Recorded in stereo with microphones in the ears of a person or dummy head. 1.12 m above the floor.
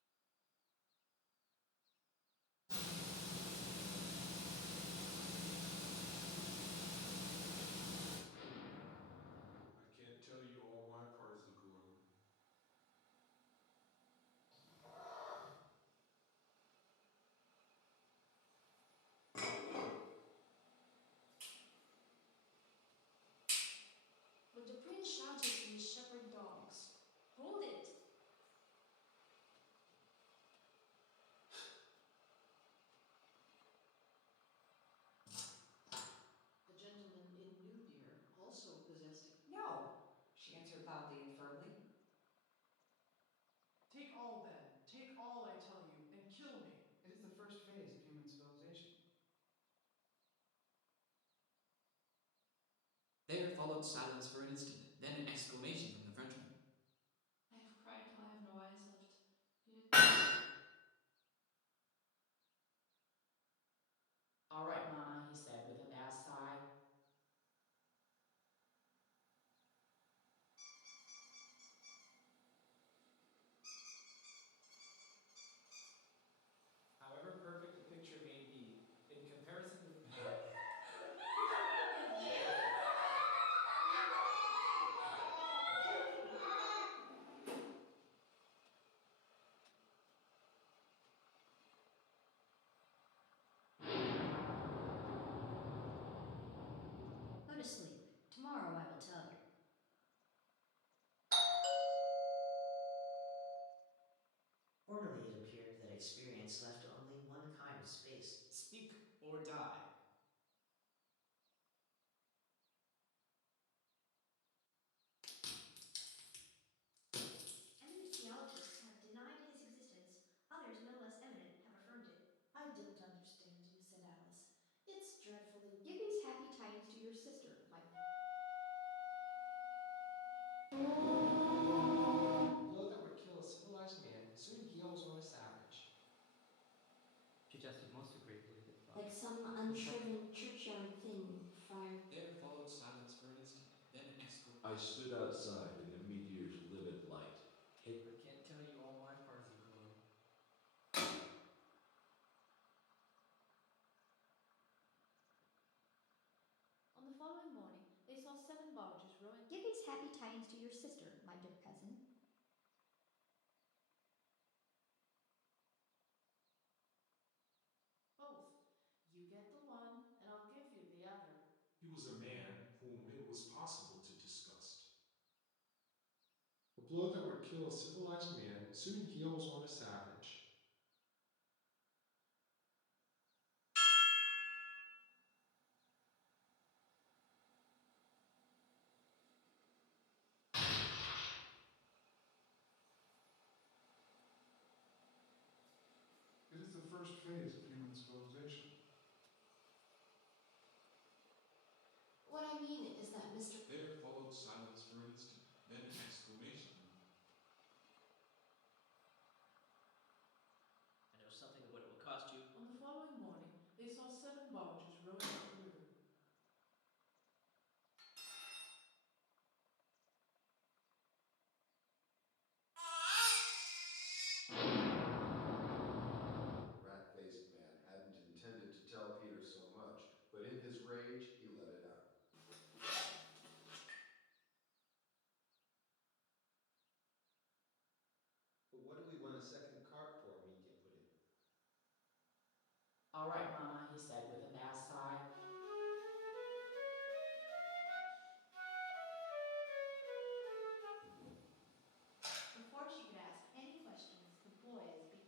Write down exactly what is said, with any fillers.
I can't tell you all my parts of Guru. But the prince shouted to his shepherd dogs, "Hold it!" The gentleman in new gear also possessed it. "No," she answered loudly and firmly. "Take all then, take all, I tell you, and kill me." It is the first phase of human civilization. There followed silence for an instant, then an exclamation from the Frenchman. "I have cried till I have no eyes left. You All right, Mama," he said with a vast sigh. However perfect the picture may be, in comparison with Go to sleep. Tomorrow I will tell you. Formerly it appeared that experience left only one kind of space. Speak or die. Eminent theologists have denied his existence. Others, no less eminent, have affirmed it. I don't understand you, said Alice. It's dreadfully... Give these happy tidings to your sister, my... A blow that would kill a civilized man soon heals on a savage. She jested most agreeably with the thought. Like some unshriven churchyard thing, friar. There followed silence for an instant, then an exclamation. I stood outside in the meteor's livid light. Hit. I can't tell you all my parts of Guru. On the following morning, they saw seven barges rowing. Give these happy tidings to your sister, my dear cousin. Both. You get the one, and I'll give you the other. He was a man whom it was possible to disgust. A blow that would kill a civilized man soon heals on a savage. It is the first phase of human civilization. What I mean is that Mister There followed silence for an instant, then an exclamation. I know something of what it will cost you. On the following morning, they saw seven barges rowing up the river. Intended to tell Peter so much, but in his rage, he let it out. But what do we want a second cart for? Mitya put in. All right, Mama, he said with a vast sigh. Before she could ask any questions, the boys began.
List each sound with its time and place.
2.7 s a hiss: 20° right (ahead or behind), 0.6 m
8.3 s an explosion: 50° left (ahead or behind), 0.8 m
9.8 s a man speaking: 20° left (ahead or behind), 1.9 m
14.5 s a cat meowing: 5° left (ahead or behind), 0.5 m
19.4 s dishes clattering: 15° left (ahead or behind), 0.9 m
21.4 s a clap: 50° right (ahead or behind), 1.3 m
24.5 s a woman speaking: 50° left (ahead or behind), 1.2 m
31.5 s a gasp: 20° right (ahead or behind), 1.8 m
35.3 s a cupboard door: 35° left (ahead or behind), 0.5 m
36.7 s a woman speaking: 40° left (ahead or behind), 2.0 m
39.5 s a woman speaking: 25° left (ahead or behind), 1.9 m
43.9 s a woman speaking: 60° right (ahead or behind), 0.7 m
47.0 s a man speaking: 5° right (ahead or behind), 1.8 m
53.3 s a man speaking: 65° right (ahead or behind), 0.6 m
57.5 s a woman speaking: 35° left (ahead or behind), 1.9 m
59.9 s hammering: centre (ahead or behind), 1.6 m
64.5 s a woman speaking: 60° left (ahead or behind), 1.3 m
70.6 s a squeak: 20° left (ahead or behind), 1.4 m
77.0 s a man speaking: 10° right (ahead or behind), 1.2 m
80.0 s a giggle: 25° right (ahead or behind), 0.6 m
87.0 s a drawer: 35° right (ahead or behind), 1.5 m
93.8 s an explosion: 40° left (ahead or behind), 1.5 m
97.5 s a woman speaking: 30° left (ahead or behind), 0.7 m
101.3 s a doorbell: 40° right (ahead or behind), 0.8 m
104.9 s a man speaking: 60° right (ahead or behind), 1.4 m
108.5 s a man speaking: 30° right (ahead or behind), 0.6 m
115.2 s chewing: 25° left (ahead or behind), 1.0 m
117.8 s a woman speaking: 10° right (ahead or behind), 1.3 m
122.5 s a woman speaking: 55° right (ahead or behind), 1.1 m
125.8 s a woman speaking: 15° right (ahead or behind), 1.5 m
127.9 s a flute: 45° right (ahead or behind), 1.8 m
130.7 s singing: 40° right (ahead or behind), 0.8 m
132.6 s a man speaking: 25° left (ahead or behind), 1.0 m
137.5 s a man speaking: centre (ahead or behind), 0.5 m
138.9 s a woman speaking: 40° left (ahead or behind), 1.5 m
142.1 s a man speaking: 30° right (ahead or behind), 0.8 m
144.6 s a man speaking: 15° left (ahead or behind), 0.6 m
148.0 s a man speaking: 20° right (ahead or behind), 0.7 m
150.9 s a gunshot: 55° left (ahead or behind), 0.9 m
156.9 s a woman speaking: 15° left (ahead or behind), 0.6 m
159.5 s a woman speaking: 15° left (ahead or behind), 0.5 m
168.2 s a woman speaking: 60° right (ahead or behind), 0.7 m
171.8 s a man speaking: 45° right (ahead or behind), 1.5 m
176.8 s a man speaking: 50° right (ahead or behind), 0.5 m
183.8 s a chime: 35° left (ahead or behind), 1.6 m
190.5 s an explosion: 55° left (ahead or behind), 1.4 m
196.5 s a man speaking: 30° left (ahead or behind), 1.5 m
202.3 s a woman speaking: 15° left (ahead or behind), 2.0 m
203.7 s a man speaking: 55° right (ahead or behind), 0.7 m
205.9 s tearing paper: 25° right (ahead or behind), 1.4 m
211.1 s a man speaking: 45° left (ahead or behind), 0.7 m
212.5 s a woman speaking: 5° right (ahead or behind), 1.5 m
215.2 s a gunshot: 50° right (ahead or behind), 0.5 m
218.0 s cutlery clinking: 40° right (ahead or behind), 1.2 m
222.8 s a baby crying: 50° right (ahead or behind), 0.5 m
224.5 s an explosion: 10° left (ahead or behind), 0.6 m
226.7 s a man speaking: centre (ahead or behind), 1.7 m
232.3 s a zipper: centre (ahead or behind), 0.6 m
233.9 s tapping: 5° left (ahead or behind), 1.2 m
238.7 s a man speaking: 45° right (ahead or behind), 0.8 m
243.1 s a woman speaking: 50° left (ahead or behind), 1.0 m
245.3 s a flute: 70° right (ahead or behind), 0.7 m
251.0 s a camera shutter: 10° right (ahead or behind), 0.7 m
252.5 s a woman speaking: 10° left (ahead or behind), 1.3 m